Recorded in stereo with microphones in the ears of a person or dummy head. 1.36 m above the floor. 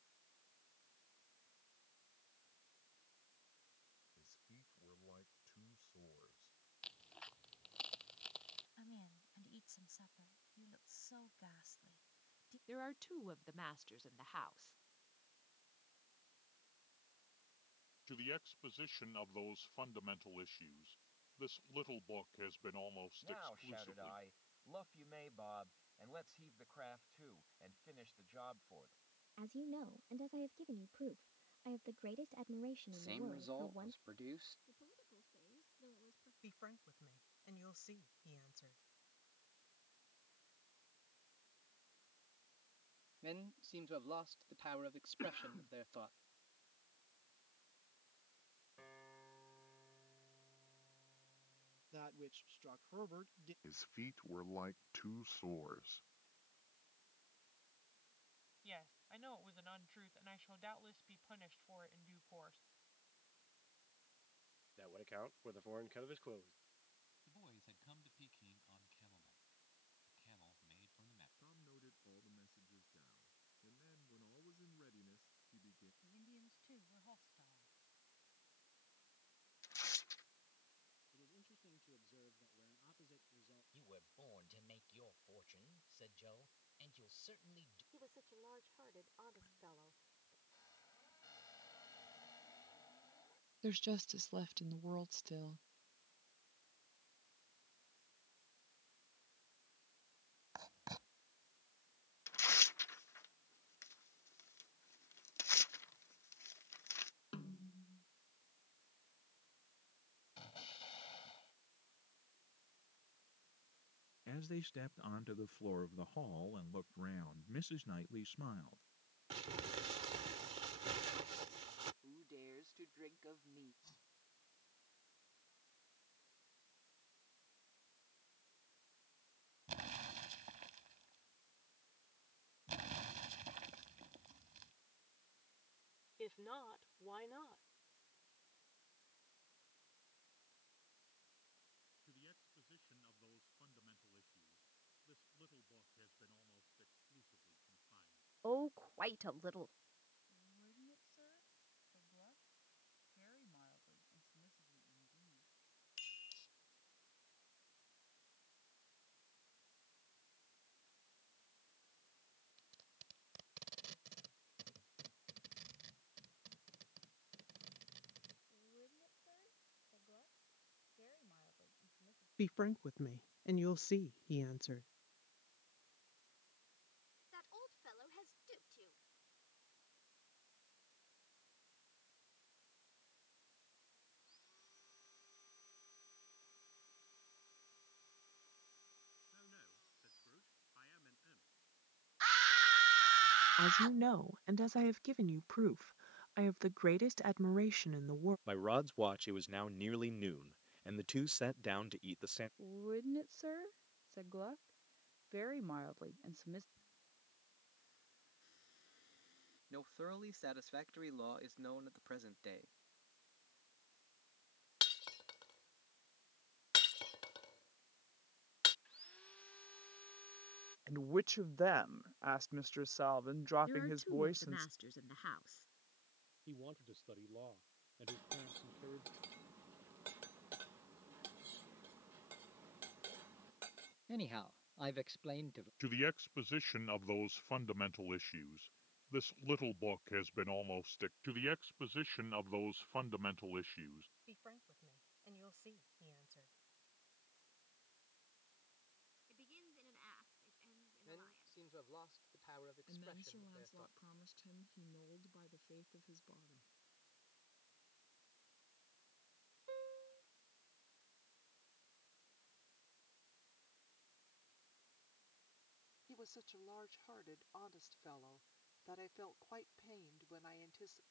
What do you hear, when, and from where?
4.2 s a man speaking: 85° left
6.8 s a crack: centre (ahead or behind)
8.8 s a woman speaking: 75° left (ahead or behind)
12.7 s a woman speaking: centre (ahead or behind)
18.1 s a man speaking: 20° left (ahead or behind)
23.2 s a man speaking: centre (ahead or behind)
29.4 s a woman speaking: 55° right (ahead or behind)
32.9 s a man speaking: 20° right (ahead or behind)
34.7 s a woman speaking: 40° left (ahead or behind)
36.4 s a woman speaking: 65° left (ahead or behind)
43.2 s a man speaking: 40° right (ahead or behind)
45.2 s a cough: 15° left (ahead or behind)
48.8 s a guitar: centre (ahead or behind)
51.9 s a man speaking: 50° right (ahead or behind)
53.6 s a man speaking: 15° left (ahead or behind)
58.6 s a woman speaking: 5° right (ahead or behind)
64.8 s a man speaking: 15° right (ahead or behind)
67.3 s a man speaking: 35° left (ahead or behind)
71.4 s a man speaking: 90° left
76.0 s a woman speaking: 50° left (ahead or behind)
79.6 s tearing paper: 15° left (ahead or behind)
81.1 s a man speaking: 40° left (ahead or behind)
83.7 s a man speaking: 35° left (ahead or behind)
87.9 s a woman speaking: 20° right (ahead or behind)
89.3 s a squeak: 20° left (ahead or behind)
93.6 s a woman speaking: 55° right (ahead or behind)
100.5 s writing: 20° right (ahead or behind)
102.3 s tearing paper: 15° left (ahead or behind)
107.3 s a snare drum: 35° left (ahead or behind)
110.4 s an explosion: 30° left (ahead or behind)
114.3 s a man speaking: 70° left (ahead or behind)
119.3 s crumpling: 35° right (ahead or behind)
122.0 s a woman speaking: 15° right (ahead or behind)
123.8 s a whoosh: 20° left (ahead or behind)
129.7 s an explosion: 50° right (ahead or behind)
136.2 s a woman speaking: centre (ahead or behind)
142.1 s a man speaking: 30° left (ahead or behind)
148.4 s a woman speaking: 15° right (ahead or behind)
150.3 s a woman speaking: 60° left (ahead or behind)
156.0 s a chime: 75° left (ahead or behind)
162.6 s tape being pulled: 65° right (ahead or behind)
168.5 s a woman speaking: 45° left (ahead or behind)
172.4 s a woman speaking: 55° left (ahead or behind)
177.3 s a woman speaking: 90° left
184.2 s sawing: 20° left (ahead or behind)
189.3 s a man speaking: 90° left
192.2 s a scream: 85° right
193.6 s a woman speaking: 70° right (ahead or behind)
198.5 s a man speaking: centre (ahead or behind)
202.6 s a woman speaking: 25° right (ahead or behind)
206.8 s a squeak: 65° left (ahead or behind)
209.7 s a man speaking: 70° right (ahead or behind)
214.8 s breaking glass: 25° left (ahead or behind)
218.8 s sawing: 10° left (ahead or behind)
220.9 s a woman speaking: 15° right (ahead or behind)
223.7 s a woman speaking: 85° left
226.5 s a man speaking: 35° right (ahead or behind)
228.1 s cutlery clinking: 20° right (ahead or behind)
234.1 s a man speaking: 5° right (ahead or behind)
235.8 s a man speaking: 10° left (ahead or behind)
241.2 s a man speaking: 15° right (ahead or behind)
244.3 s a woman speaking: 20° right (ahead or behind)
249.3 s a woman speaking: 5° right (ahead or behind)
251.1 s a man speaking: 20° left (ahead or behind)
252.9 s a woman speaking: 60° left (ahead or behind)
259.7 s a piano: 50° right (ahead or behind)
266.1 s a woman speaking: 20° left (ahead or behind)